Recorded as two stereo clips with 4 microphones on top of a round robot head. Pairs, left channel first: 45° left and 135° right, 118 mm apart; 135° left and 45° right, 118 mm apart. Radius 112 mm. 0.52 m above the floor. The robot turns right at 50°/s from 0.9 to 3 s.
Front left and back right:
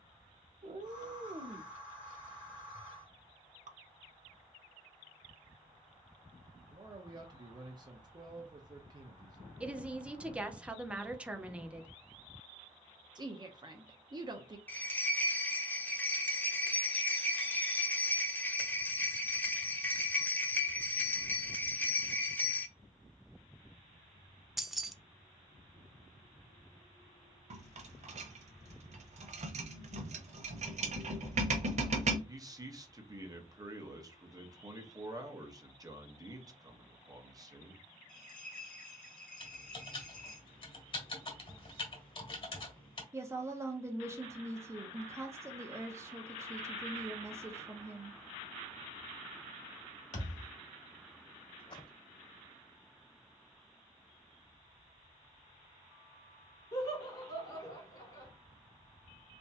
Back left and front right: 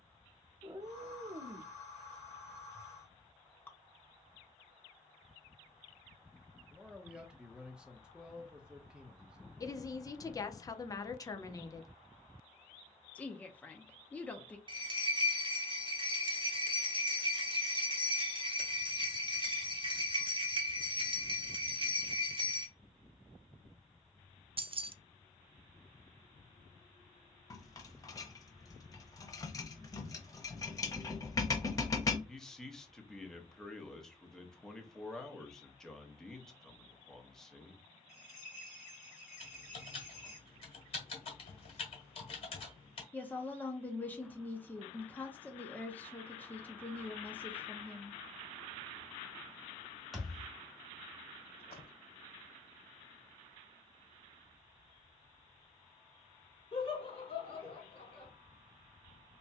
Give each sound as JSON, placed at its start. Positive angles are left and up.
{"t": 0.6, "sound": "a cat meowing", "azimuth_deg": -100, "distance_m": 0.7}
{"t": 3.7, "sound": "dripping", "azimuth_deg": -150, "distance_m": 0.6}
{"t": 6.7, "sound": "a man speaking", "azimuth_deg": -125, "distance_m": 0.8}
{"t": 9.6, "sound": "a woman speaking", "azimuth_deg": 155, "distance_m": 0.9}
{"t": 13.2, "sound": "a woman speaking", "azimuth_deg": -155, "distance_m": 0.8}
{"t": 14.7, "sound": "a bell", "azimuth_deg": -25, "distance_m": 1.1}
{"t": 24.6, "sound": "keys jangling", "azimuth_deg": -45, "distance_m": 0.5}
{"t": 27.5, "sound": "a rattle", "azimuth_deg": -165, "distance_m": 0.8}
{"t": 32.3, "sound": "a man speaking", "azimuth_deg": -145, "distance_m": 1.2}
{"t": 38.1, "sound": "a bell", "azimuth_deg": 40, "distance_m": 1.3}
{"t": 39.4, "sound": "typing on a keyboard", "azimuth_deg": 95, "distance_m": 2.0}
{"t": 43.1, "sound": "a woman speaking", "azimuth_deg": -170, "distance_m": 0.9}
{"t": 50.1, "sound": "a thud", "azimuth_deg": 45, "distance_m": 1.4}
{"t": 51.6, "sound": "a splash", "azimuth_deg": 95, "distance_m": 2.0}
{"t": 56.7, "sound": "laughter", "azimuth_deg": 100, "distance_m": 2.5}